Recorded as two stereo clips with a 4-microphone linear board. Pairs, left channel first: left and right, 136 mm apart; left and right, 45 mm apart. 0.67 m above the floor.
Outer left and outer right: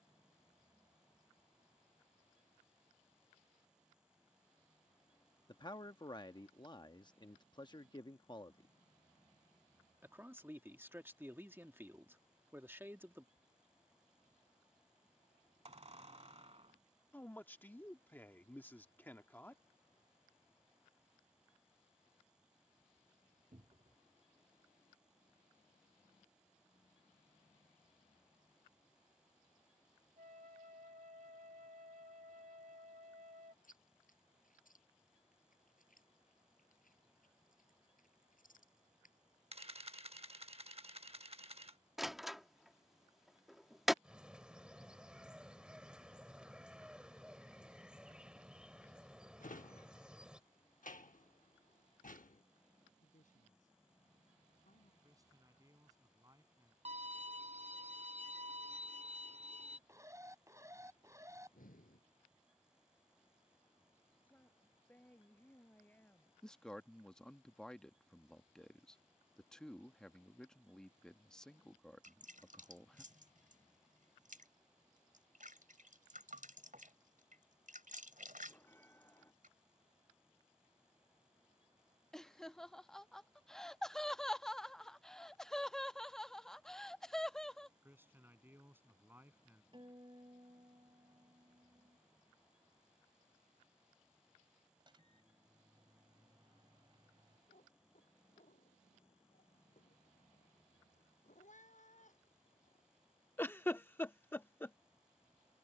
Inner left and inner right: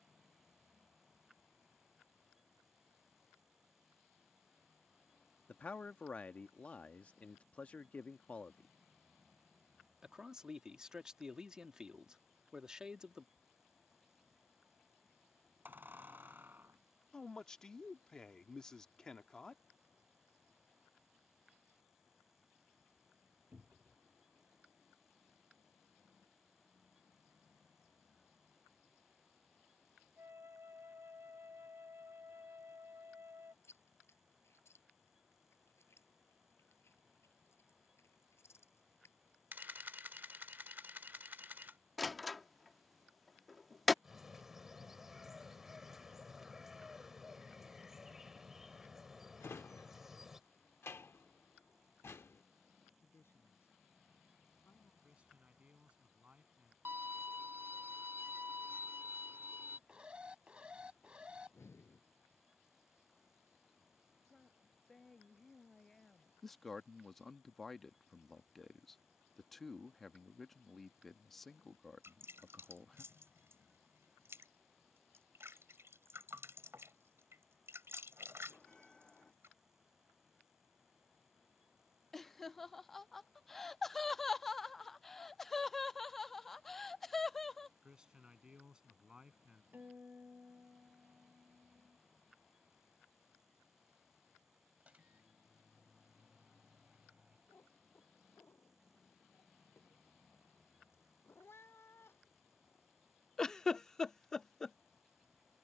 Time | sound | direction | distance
5.5 | a man speaking | 30° left (ahead or behind) | ?
10.0 | a man speaking | 15° right (ahead or behind) | ?
13.4 | a squeak | 50° right (ahead or behind) | ?
17.1 | a man speaking | 15° left (ahead or behind) | ?
23.5 | a cupboard door | 60° right (ahead or behind) | ?
30.2 | a flute | 80° right | ?
33.6 | chewing | 80° left | ?
39.5 | a camera shutter | 45° right (ahead or behind) | ?
42.0 | a door slam | centre (ahead or behind) | ?
44.0 | a bird | 5° right (ahead or behind) | ?
49.4 | a drawer | 70° left (ahead or behind) | ?
53.0 | a man speaking | 70° left (ahead or behind) | ?
55.0 | a man speaking | 25° right (ahead or behind) | ?
56.9 | a violin | 55° right (ahead or behind) | ?
59.9 | an alarm | 20° right (ahead or behind) | ?
61.4 | breathing | 85° left | ?
64.2 | a woman speaking | 10° left (ahead or behind) | ?
66.4 | a man speaking | 5° left (ahead or behind) | ?
72.0 | dripping | 75° right (ahead or behind) | ?
78.5 | a bell | 15° left (ahead or behind) | ?
82.1 | laughter | 5° left (ahead or behind) | ?
87.8 | a man speaking | 15° right (ahead or behind) | ?
89.7 | a guitar | 35° right (ahead or behind) | ?
94.8 | a microwave | 35° right (ahead or behind) | ?
97.5 | a cat meowing | 60° left (ahead or behind) | ?
103.4 | a giggle | 15° left (ahead or behind) | ?